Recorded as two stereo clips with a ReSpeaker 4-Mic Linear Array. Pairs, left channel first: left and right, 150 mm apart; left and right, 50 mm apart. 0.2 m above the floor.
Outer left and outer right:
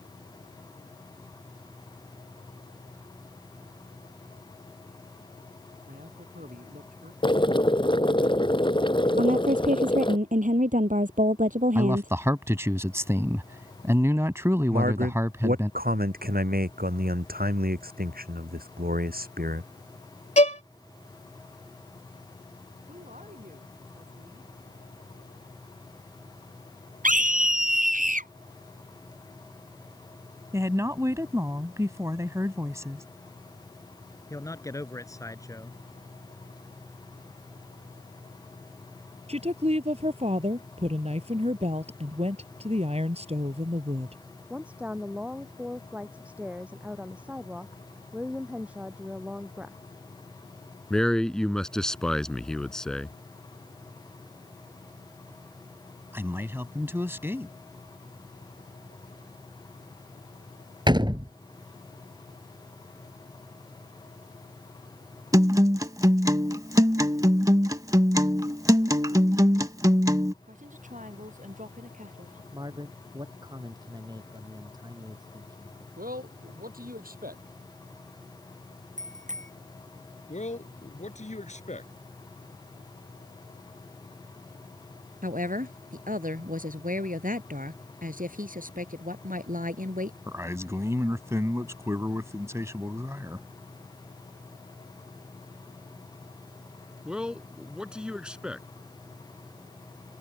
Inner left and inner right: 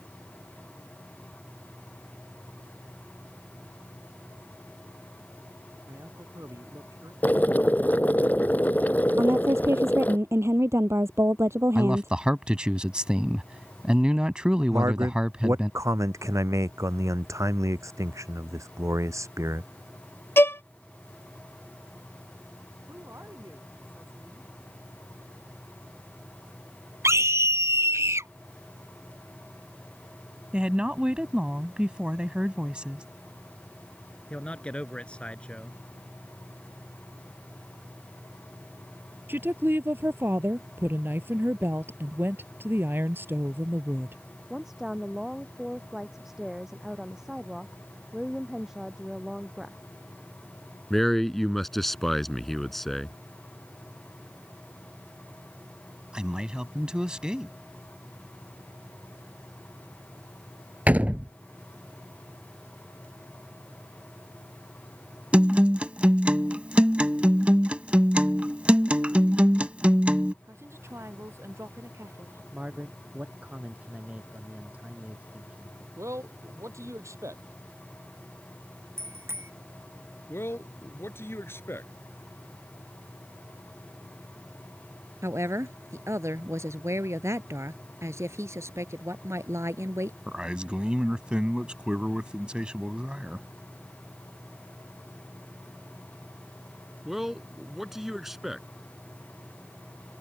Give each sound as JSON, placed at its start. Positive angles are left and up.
{"t": 5.9, "sound": "a man speaking", "side_deg": -65}
{"t": 7.2, "sound": "boiling", "side_deg": 35}
{"t": 9.2, "sound": "a woman speaking", "side_deg": -60}
{"t": 11.8, "sound": "a man speaking", "side_deg": -20}
{"t": 14.7, "sound": "a man speaking", "side_deg": -80}
{"t": 20.4, "sound": "a violin", "side_deg": 50}
{"t": 22.9, "sound": "a woman speaking", "side_deg": -55}
{"t": 27.0, "sound": "a scream", "side_deg": -60}
{"t": 30.5, "sound": "a woman speaking", "side_deg": -20}
{"t": 34.3, "sound": "a man speaking", "side_deg": 20}
{"t": 39.3, "sound": "a woman speaking", "side_deg": -45}
{"t": 44.5, "sound": "a woman speaking", "side_deg": -10}
{"t": 50.9, "sound": "a man speaking", "side_deg": 5}
{"t": 56.1, "sound": "a man speaking", "side_deg": -15}
{"t": 60.9, "sound": "a door slam", "side_deg": -30}
{"t": 65.3, "sound": "a guitar", "side_deg": -25}
{"t": 70.4, "sound": "a woman speaking", "side_deg": -55}
{"t": 72.5, "sound": "a man speaking", "side_deg": -30}
{"t": 76.0, "sound": "a man speaking", "side_deg": -75}
{"t": 79.0, "sound": "a bicycle bell", "side_deg": -55}
{"t": 80.3, "sound": "a man speaking", "side_deg": 50}
{"t": 85.2, "sound": "a woman speaking", "side_deg": -65}
{"t": 90.3, "sound": "a man speaking", "side_deg": -20}
{"t": 97.0, "sound": "a man speaking", "side_deg": -5}